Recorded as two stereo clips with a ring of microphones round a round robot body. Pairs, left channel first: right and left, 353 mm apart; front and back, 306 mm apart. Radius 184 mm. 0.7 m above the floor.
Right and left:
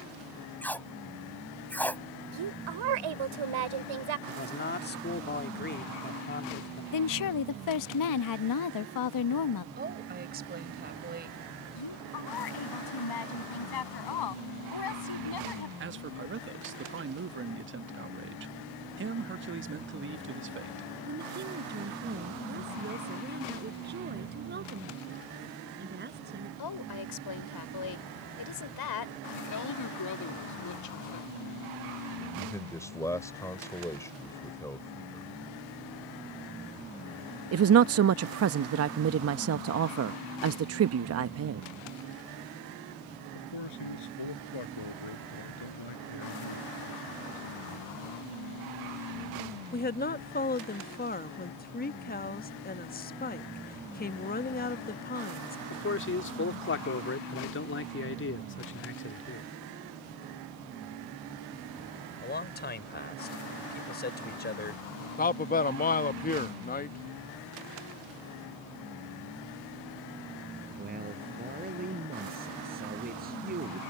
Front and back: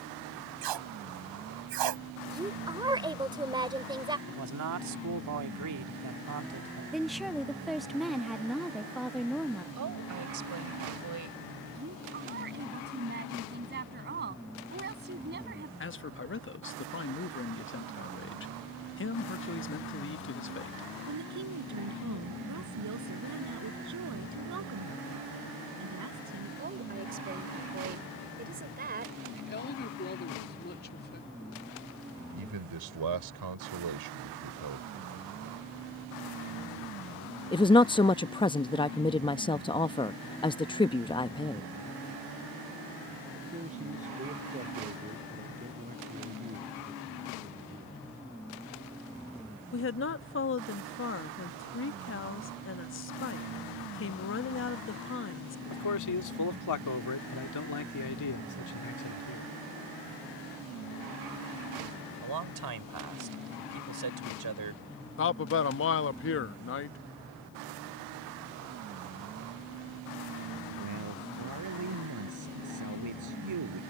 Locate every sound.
0.6 s tape being pulled: 175° right
2.3 s a woman speaking: 105° left
4.3 s a man speaking: 150° right
6.9 s a woman speaking: 90° right
9.8 s a woman speaking: 155° left
11.8 s a woman speaking: 115° right
15.8 s a man speaking: 40° left
21.1 s a woman speaking: 155° left
26.6 s a woman speaking: 115° right
29.3 s a woman speaking: 60° right
32.2 s a man speaking: 170° right
37.5 s a woman speaking: 70° left
43.4 s a man speaking: 110° right
49.7 s a woman speaking: 35° right
55.7 s a man speaking: 35° right
62.2 s a man speaking: 155° right
65.2 s a man speaking: 30° right
70.7 s a man speaking: 155° left